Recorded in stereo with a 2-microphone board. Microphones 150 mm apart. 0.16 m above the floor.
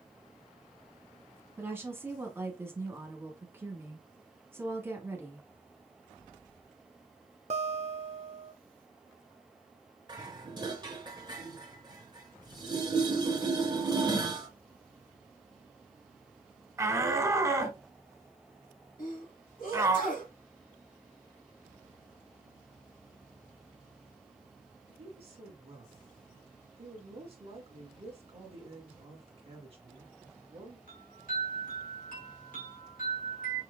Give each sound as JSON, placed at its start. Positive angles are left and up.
{"t": 1.6, "sound": "a woman speaking", "side_deg": -15, "distance_m": 1.2}
{"t": 7.5, "sound": "a guitar", "side_deg": -50, "distance_m": 0.6}
{"t": 10.1, "sound": "dishes clattering", "side_deg": -30, "distance_m": 1.6}
{"t": 16.8, "sound": "a shout", "side_deg": -20, "distance_m": 1.2}
{"t": 19.0, "sound": "a sneeze", "side_deg": 65, "distance_m": 4.0}
{"t": 24.9, "sound": "a woman speaking", "side_deg": -40, "distance_m": 2.0}
{"t": 30.9, "sound": "a chime", "side_deg": 70, "distance_m": 3.5}